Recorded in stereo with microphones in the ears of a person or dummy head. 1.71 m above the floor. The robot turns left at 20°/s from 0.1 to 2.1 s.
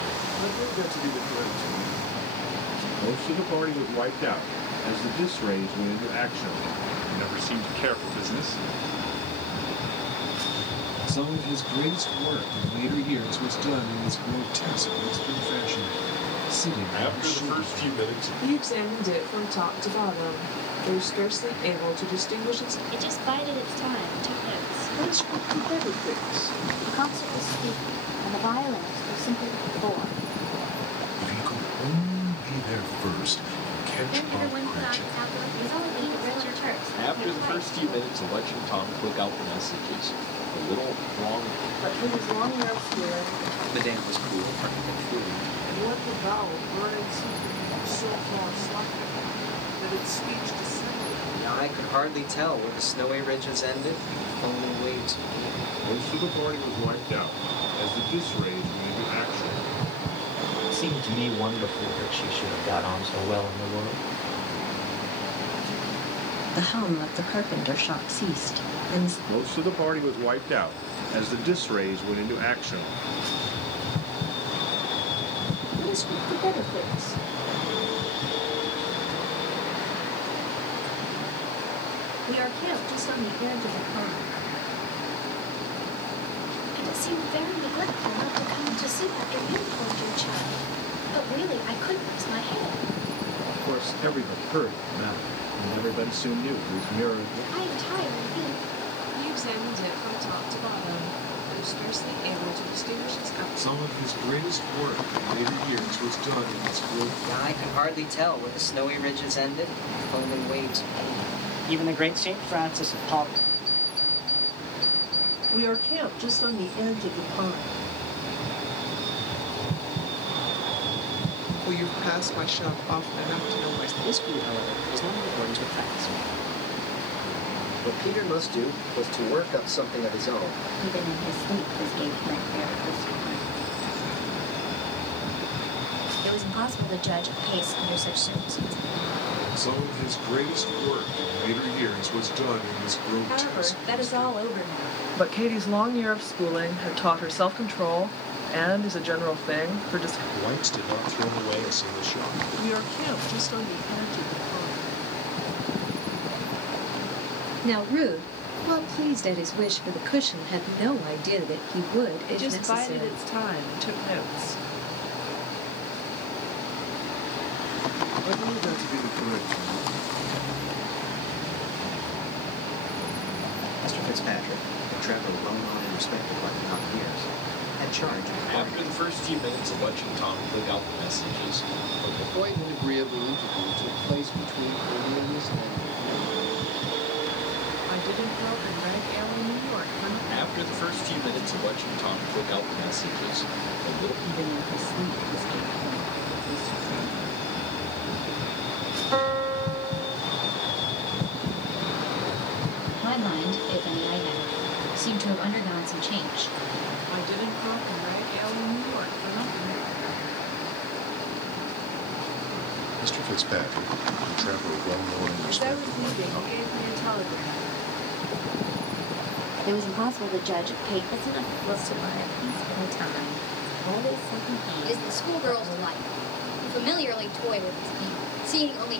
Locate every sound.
0.4 s a man speaking: 95° left, 1.0 m; by 2.0 s 60° left, 1.0 m
3.0 s a man speaking: 35° left (ahead or behind), 1.3 m
7.1 s a man speaking: 40° right (ahead or behind), 0.5 m
11.1 s a man speaking: 60° left (ahead or behind), 1.9 m
16.9 s a man speaking: 30° left (ahead or behind), 1.1 m
18.4 s a woman speaking: 60° left (ahead or behind), 1.0 m
22.9 s a woman speaking: 40° right (ahead or behind), 0.7 m
25.0 s a woman speaking: 5° right (ahead or behind), 0.6 m
26.9 s a woman speaking: 35° left (ahead or behind), 0.7 m
31.2 s a man speaking: 80° left, 1.6 m
34.1 s a woman speaking: 70° right (ahead or behind), 0.9 m
35.5 s a woman speaking: 55° right (ahead or behind), 1.8 m
37.0 s a man speaking: 20° left (ahead or behind), 0.6 m
41.8 s a woman speaking: 25° left (ahead or behind), 1.0 m
43.7 s a man speaking: 65° right (ahead or behind), 0.7 m
45.7 s a woman speaking: 40° right (ahead or behind), 1.3 m
51.3 s a man speaking: 70° left (ahead or behind), 1.2 m
55.8 s a man speaking: 55° left (ahead or behind), 1.9 m
60.7 s a man speaking: 10° left (ahead or behind), 1.3 m
66.5 s a woman speaking: 15° left (ahead or behind), 0.8 m
69.3 s a man speaking: 60° right (ahead or behind), 0.5 m
75.8 s a woman speaking: 30° left (ahead or behind), 0.8 m
82.3 s a woman speaking: 50° right (ahead or behind), 0.8 m
86.8 s a woman speaking: 60° left (ahead or behind), 1.8 m
93.5 s a man speaking: 45° right (ahead or behind), 1.8 m
97.5 s a woman speaking: centre (ahead or behind), 1.0 m
99.2 s a woman speaking: 60° right (ahead or behind), 1.7 m
103.6 s a man speaking: 30° right (ahead or behind), 1.5 m
107.2 s a man speaking: 60° left (ahead or behind), 1.4 m
111.7 s a man speaking: 5° right (ahead or behind), 0.7 m
113.3 s an alarm clock: 25° right (ahead or behind), 1.5 m
115.5 s a woman speaking: 40° right (ahead or behind), 1.0 m
121.7 s a woman speaking: 60° left (ahead or behind), 0.7 m
124.0 s a man speaking: 35° right (ahead or behind), 0.6 m
127.8 s a man speaking: 65° left (ahead or behind), 1.4 m
130.8 s a woman speaking: 15° left (ahead or behind), 0.7 m
136.2 s a woman speaking: 80° right, 0.8 m
139.6 s a man speaking: 55° left (ahead or behind), 1.2 m
143.3 s a woman speaking: 55° left (ahead or behind), 1.4 m
145.2 s a woman speaking: centre (ahead or behind), 0.5 m
150.3 s a man speaking: 35° left (ahead or behind), 0.8 m
152.6 s a woman speaking: 50° left (ahead or behind), 0.5 m
157.6 s a woman speaking: 60° right (ahead or behind), 0.6 m
162.3 s a woman speaking: 55° left (ahead or behind), 0.7 m
168.2 s a man speaking: 50° left (ahead or behind), 0.7 m
173.8 s a man speaking: 65° left (ahead or behind), 1.2 m
178.5 s a man speaking: 55° left (ahead or behind), 1.7 m
182.3 s a man speaking: 70° right (ahead or behind), 0.8 m
187.9 s a woman speaking: 65° right (ahead or behind), 0.6 m
190.3 s a man speaking: 75° left (ahead or behind), 1.0 m
194.2 s a woman speaking: 70° right (ahead or behind), 1.6 m
199.1 s a piano: 20° right (ahead or behind), 0.8 m
203.0 s a woman speaking: 55° left (ahead or behind), 1.2 m
207.1 s a woman speaking: 80° right, 0.9 m
213.0 s a man speaking: 30° right (ahead or behind), 0.7 m
215.5 s a woman speaking: 60° right (ahead or behind), 1.2 m
219.7 s a woman speaking: 25° right (ahead or behind), 0.5 m
221.1 s a woman speaking: 75° left (ahead or behind), 1.1 m
224.8 s a woman speaking: 50° left (ahead or behind), 1.1 m